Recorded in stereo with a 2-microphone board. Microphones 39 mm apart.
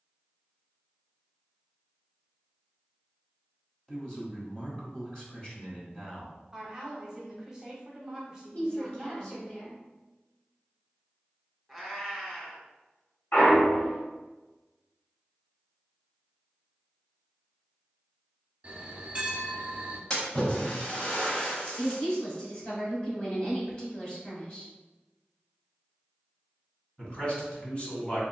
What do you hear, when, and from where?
3.9 s a man speaking: 30° left (ahead or behind), 1.1 m
6.5 s a woman speaking: 15° right (ahead or behind), 1.2 m
8.5 s a woman speaking: 30° left (ahead or behind), 1.1 m
11.7 s a cat meowing: 10° left (ahead or behind), 0.8 m
13.3 s a clunk: 50° left (ahead or behind), 1.5 m
18.6 s a bell: 35° right (ahead or behind), 0.5 m
20.1 s a splash: 25° left (ahead or behind), 1.2 m
21.8 s a woman speaking: 25° left (ahead or behind), 1.2 m
27.0 s a man speaking: 30° left (ahead or behind), 1.7 m